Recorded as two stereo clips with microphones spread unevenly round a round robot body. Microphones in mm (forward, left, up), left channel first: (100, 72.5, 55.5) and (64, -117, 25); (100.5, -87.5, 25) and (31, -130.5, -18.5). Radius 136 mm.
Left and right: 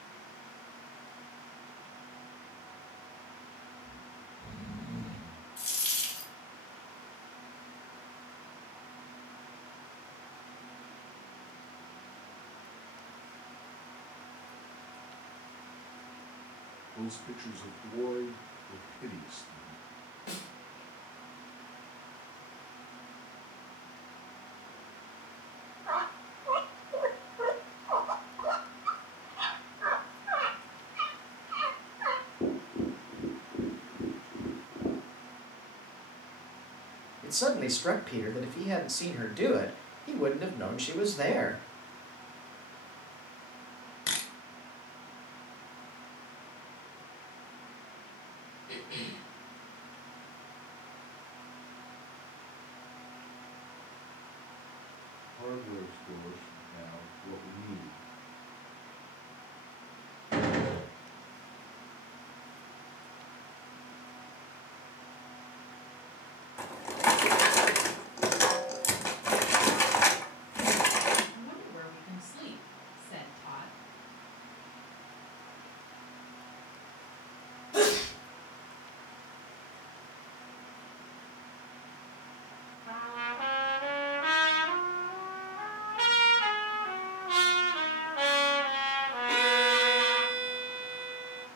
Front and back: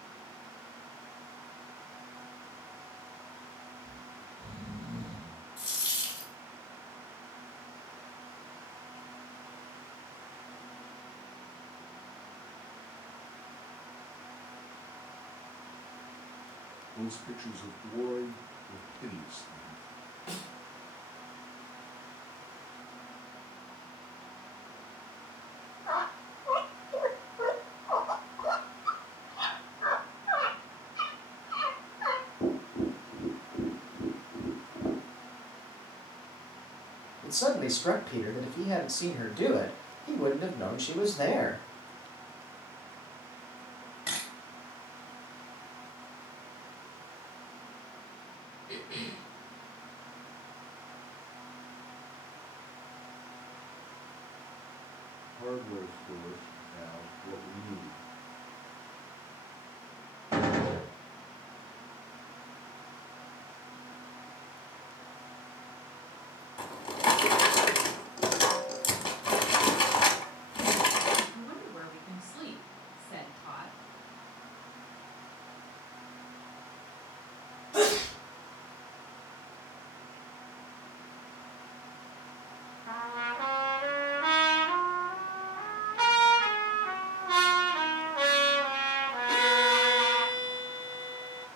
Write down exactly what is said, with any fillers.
Those pictures of glory were hideous then. It suddenly struck Peter that if he hadn't seen her do it, he wouldn't have known she was there. Hardware stores have what we need. I wonder where we can sleep, said Tot.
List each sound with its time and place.
3.9 s snoring: straight behind, 0.7 m
5.6 s a dropped coin: 40° left, 1.0 m
16.9 s a man speaking: 155° right, 0.8 m
20.3 s a snare drum: 50° left, 1.2 m
25.9 s a squeak: 30° right, 0.7 m
32.4 s tapping: 5° right, 1.1 m
37.2 s a man speaking: 30° right, 1.0 m
44.1 s a camera shutter: 70° left, 0.5 m
48.7 s a cough: 95° left, 1.5 m
55.4 s a man speaking: 80° left, 1.2 m
60.3 s a gunshot: 160° right, 0.8 m
66.6 s a drawer: straight ahead, 0.5 m
71.3 s a woman speaking: 90° left, 1.6 m
77.7 s a sneeze: 150° left, 1.1 m
82.9 s a trumpet: 160° right, 1.2 m
89.3 s a violin: 20° right, 0.7 m